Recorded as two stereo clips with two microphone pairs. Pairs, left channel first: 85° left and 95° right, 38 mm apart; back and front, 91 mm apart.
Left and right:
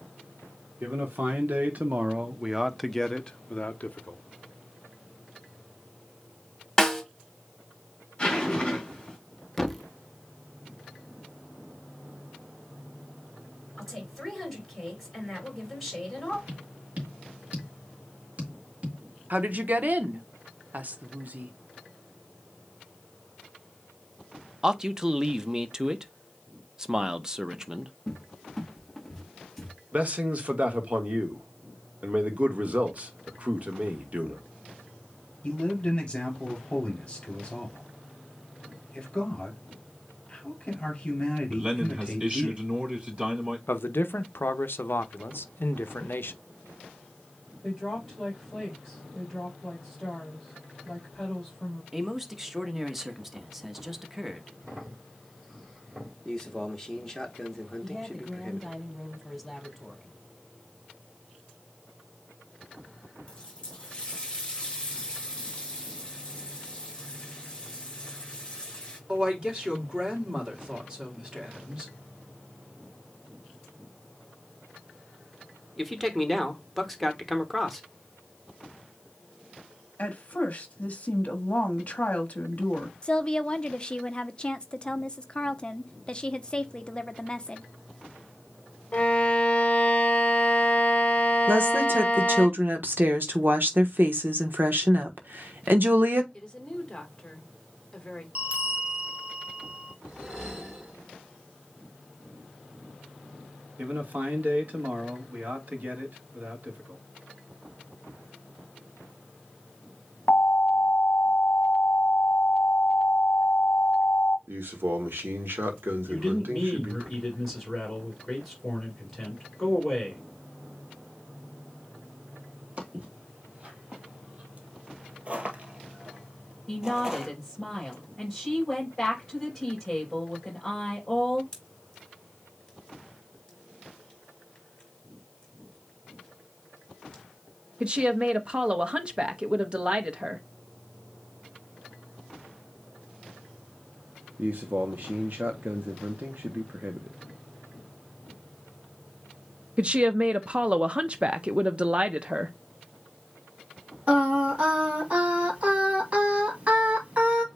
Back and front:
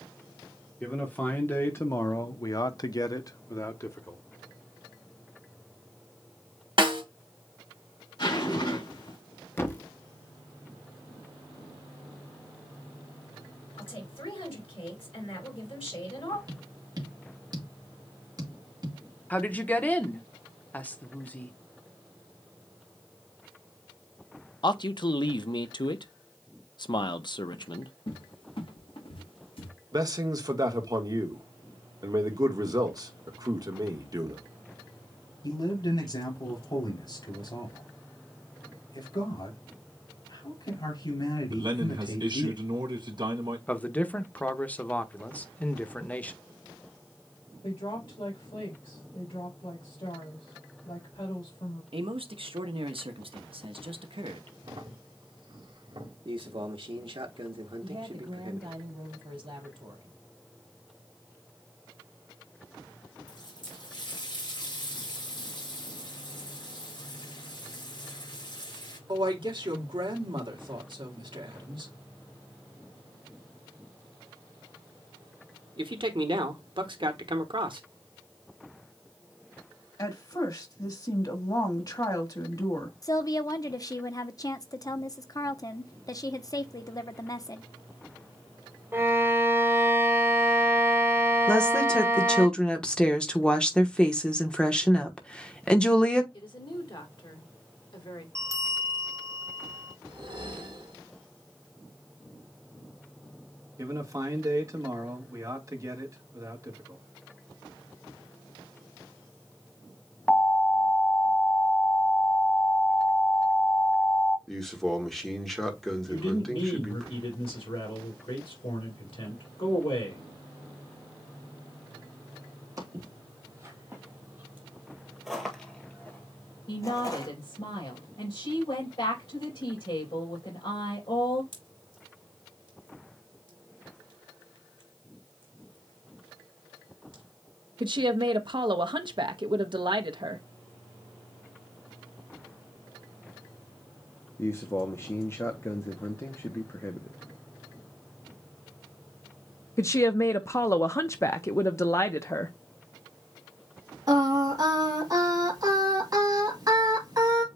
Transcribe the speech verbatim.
Given a fine day tomorrow, we ought to get it without difficulty. I'll take three hundred cakes, and that will give them shade and all. How did you get in? Asked the Woozy. Ought you to leave me to it? Smiled Sir Richmond. Blessings for that upon you, and may the good results accrue to me, Duna. He lived an example of holiness to us all. If God, how can our humanity Lenin has issued an order to dynamite of the different progress of opulence in different nations. They dropped like flakes, they dropped like stars, like petals from a... A most extraordinary circumstance has just occurred. The use of all machine shotguns in hunting should be prohibited. He had a grand dining room for his laboratory. Oh, I guess your grandmother thought so, Mister Adams. If you take me now, Buck's got to come across. At first, this seemed a long trial to endure. Sylvia wondered if she would have a chance to tell Missus Carleton that she had safely delivered the message. Leslie took the children upstairs to wash their faces and freshen up, and Julia... It is a new doctor, a very... Given a fine day tomorrow, we ought to get it without difficulty. The use of all machine shotguns in hunting should be... You didn't mean, repeated Missus Rattle with great scorn and contempt. Go away. He nodded and smiled, and she went back to the tea table with an eye all... Could she have made Apollo a hunchback, it would have delighted her. The use of all machine shotguns in hunting should be prohibited. Could she have made Apollo a hunchback, it would have delighted her. Uh, uh, uh, uh.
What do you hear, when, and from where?
0.8 s a man speaking: 110° right, 1.2 m; by 4.2 s 120° left, 1.0 m
6.8 s a snare drum: 5° left, 1.4 m
8.2 s a zipper: 155° left, 3.5 m
9.6 s a thud: 160° left, 0.6 m
13.8 s a woman speaking: 175° left, 5 m
16.5 s tapping: 45° right, 1.7 m
19.3 s a woman speaking: 115° right, 0.8 m
24.6 s a man speaking: 165° right, 0.6 m
28.1 s a cupboard door: 170° left, 1.1 m
29.9 s a man speaking: 45° right, 1.3 m
35.4 s a man speaking: 145° left, 3 m
41.5 s a man speaking: 35° right, 3 m
43.7 s a man speaking: 105° left, 0.6 m
47.6 s a woman speaking: straight behind, 3.5 m
51.9 s a man speaking: 15° right, 0.9 m
54.6 s a crack: 15° right, 1.5 m
56.2 s a man speaking: straight ahead, 0.9 m
57.8 s a woman speaking: 5° right, 2.5 m
63.3 s a running tap: 150° left, 4 m
69.1 s a woman speaking: 30° right, 2 m
75.8 s a man speaking: 5° right, 1.1 m
80.0 s a woman speaking: 135° left, 1.5 m
83.0 s a woman speaking: 145° left, 0.8 m
88.9 s a violin: 45° left, 1.0 m
91.5 s a woman speaking: 105° right, 1.0 m
96.3 s a woman speaking: 155° left, 1.7 m
98.3 s a bell: 50° right, 0.7 m
100.0 s a whoosh: 20° right, 2.5 m
103.8 s a man speaking: 55° right, 1.6 m
110.3 s an alarm: 105° left, 0.9 m
114.5 s a man speaking: 95° right, 1.4 m
116.1 s a man speaking: 175° left, 3.5 m
122.8 s footsteps: 45° right, 2.5 m; by 127.3 s 170° right, 1.6 m
126.7 s a woman speaking: 170° left, 4 m
131.5 s a pop: 160° left, 4.5 m
137.8 s a woman speaking: 35° right, 0.8 m
144.4 s a man speaking: 125° right, 0.7 m
149.8 s a woman speaking: 140° right, 0.5 m
154.1 s singing: 45° right, 2.5 m